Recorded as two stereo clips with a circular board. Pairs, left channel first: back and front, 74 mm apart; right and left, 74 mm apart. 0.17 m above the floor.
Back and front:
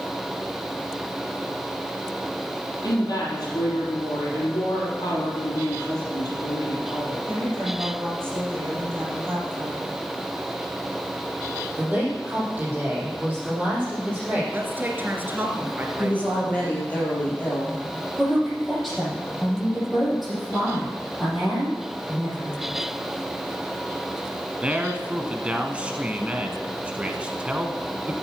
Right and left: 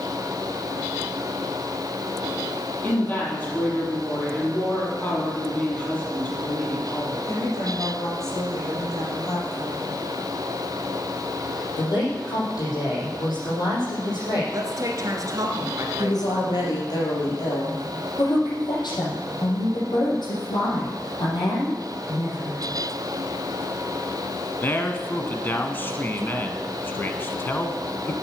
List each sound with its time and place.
2.8 s a woman speaking: 155° right, 5.5 m
7.3 s a woman speaking: 55° right, 4.5 m
11.8 s a woman speaking: 65° right, 5.5 m
14.5 s a woman speaking: 60° left, 2.5 m
16.0 s a woman speaking: 110° right, 4.5 m
18.2 s a woman speaking: 90° right, 6 m
24.6 s a man speaking: 55° right, 1.2 m